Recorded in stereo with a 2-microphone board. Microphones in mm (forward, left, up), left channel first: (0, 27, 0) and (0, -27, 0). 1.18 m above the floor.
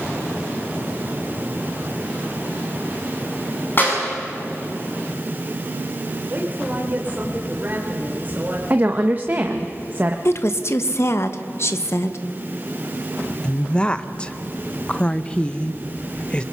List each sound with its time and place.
3.8 s a clap: 40° left (ahead or behind), 7.5 m
6.3 s a woman speaking: 35° right (ahead or behind), 3.5 m
8.7 s a woman speaking: 40° right (ahead or behind), 1.0 m
10.2 s a woman speaking: 55° left (ahead or behind), 1.1 m
13.4 s a woman speaking: 20° left (ahead or behind), 0.8 m